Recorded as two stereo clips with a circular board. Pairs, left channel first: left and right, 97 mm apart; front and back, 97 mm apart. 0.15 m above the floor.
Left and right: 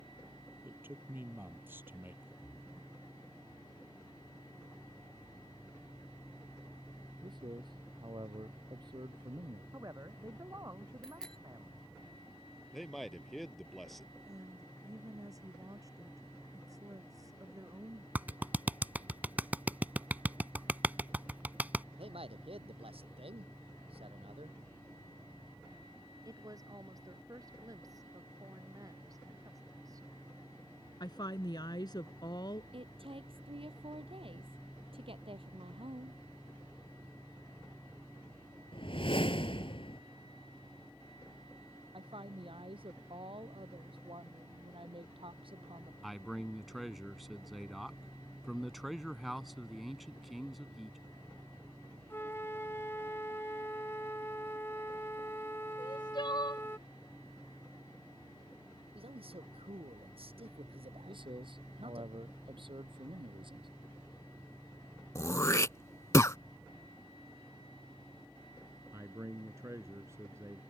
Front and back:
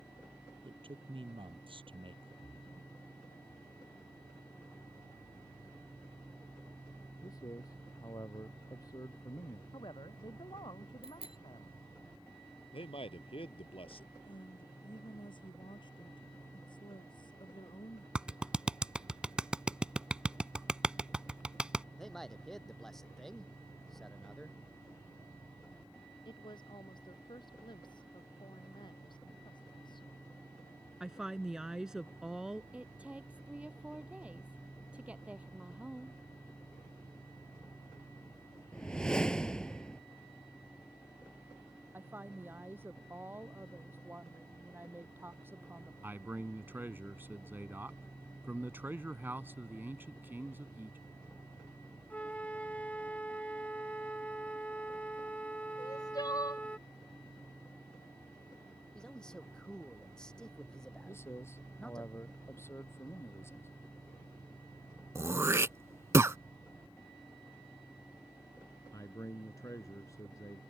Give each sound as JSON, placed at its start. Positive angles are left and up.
{"t": 0.6, "sound": "a man speaking", "azimuth_deg": -160}
{"t": 2.4, "sound": "a splash", "azimuth_deg": -155}
{"t": 7.2, "sound": "a man speaking", "azimuth_deg": -50}
{"t": 9.7, "sound": "a man speaking", "azimuth_deg": -35}
{"t": 11.0, "sound": "a bicycle bell", "azimuth_deg": 175}
{"t": 12.7, "sound": "a man speaking", "azimuth_deg": 0}
{"t": 14.3, "sound": "a woman speaking", "azimuth_deg": -35}
{"t": 18.1, "sound": "a clap", "azimuth_deg": -120}
{"t": 22.0, "sound": "a man speaking", "azimuth_deg": -85}
{"t": 26.2, "sound": "a woman speaking", "azimuth_deg": -40}
{"t": 31.0, "sound": "a woman speaking", "azimuth_deg": 100}
{"t": 32.7, "sound": "a woman speaking", "azimuth_deg": -105}
{"t": 38.7, "sound": "a whoosh", "azimuth_deg": 80}
{"t": 41.9, "sound": "a woman speaking", "azimuth_deg": -110}
{"t": 46.0, "sound": "a man speaking", "azimuth_deg": 180}
{"t": 52.1, "sound": "a flute", "azimuth_deg": 60}
{"t": 55.8, "sound": "crying", "azimuth_deg": 50}
{"t": 59.0, "sound": "a man speaking", "azimuth_deg": -80}
{"t": 61.1, "sound": "a man speaking", "azimuth_deg": -65}
{"t": 65.2, "sound": "throat clearing", "azimuth_deg": 130}
{"t": 68.9, "sound": "a man speaking", "azimuth_deg": -40}